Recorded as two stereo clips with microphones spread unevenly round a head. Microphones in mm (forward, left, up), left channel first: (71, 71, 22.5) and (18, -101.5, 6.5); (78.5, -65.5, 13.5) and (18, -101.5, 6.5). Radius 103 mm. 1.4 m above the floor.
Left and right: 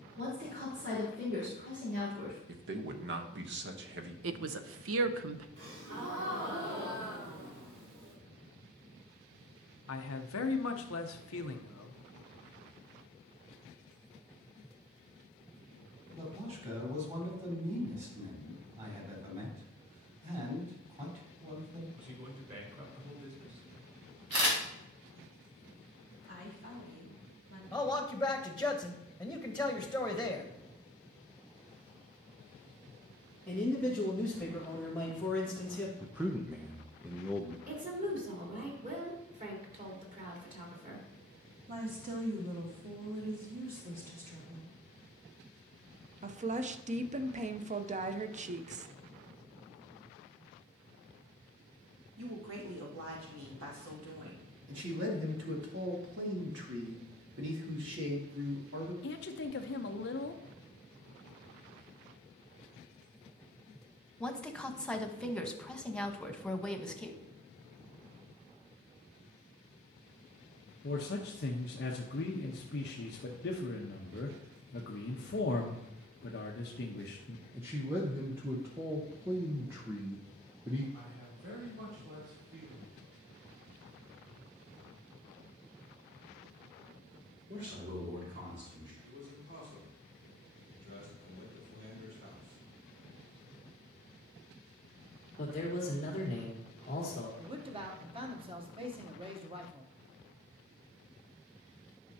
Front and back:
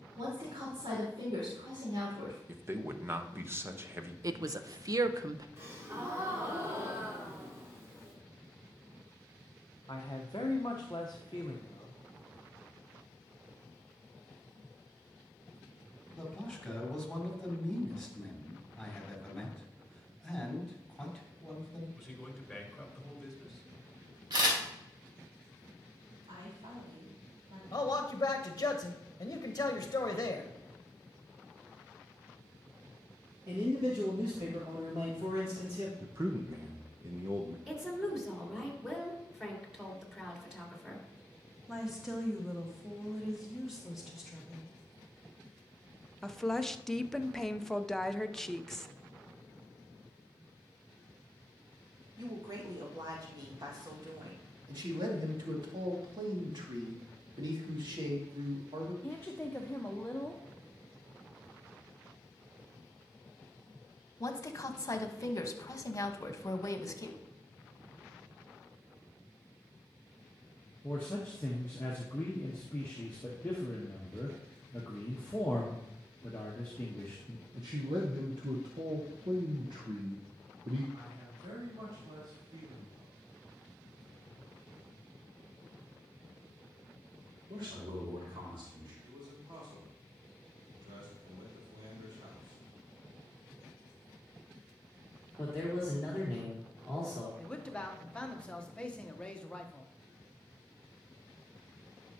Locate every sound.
0.2 s a woman speaking: 150° right, 3.5 m
2.5 s a man speaking: 95° right, 1.1 m
4.2 s a woman speaking: 110° right, 0.7 m
5.6 s a gasp: 95° right, 2 m
9.9 s a man speaking: 100° left, 0.7 m
16.2 s a man speaking: 55° right, 4 m
21.9 s a man speaking: 60° right, 3 m
24.3 s a camera shutter: 135° right, 2.5 m
26.3 s a woman speaking: 155° right, 4 m
27.7 s a man speaking: 15° right, 1.0 m
33.5 s a man speaking: 160° left, 1.7 m
36.0 s a man speaking: straight behind, 0.5 m
37.7 s a woman speaking: 65° right, 3.5 m
41.7 s a woman speaking: 60° right, 1.5 m
46.2 s a woman speaking: 55° right, 0.7 m
52.2 s a woman speaking: 120° right, 1.8 m
54.7 s a man speaking: 140° right, 2 m
59.0 s a woman speaking: 105° left, 0.7 m
64.2 s a woman speaking: 15° right, 1.1 m
70.8 s a man speaking: 105° left, 0.8 m
77.5 s a man speaking: 170° left, 0.8 m
80.9 s a man speaking: 140° right, 3.5 m
87.5 s a man speaking: 150° right, 4 m
89.0 s a man speaking: 145° right, 3.5 m
95.4 s a man speaking: 135° left, 2.5 m
97.4 s a man speaking: 45° right, 1.0 m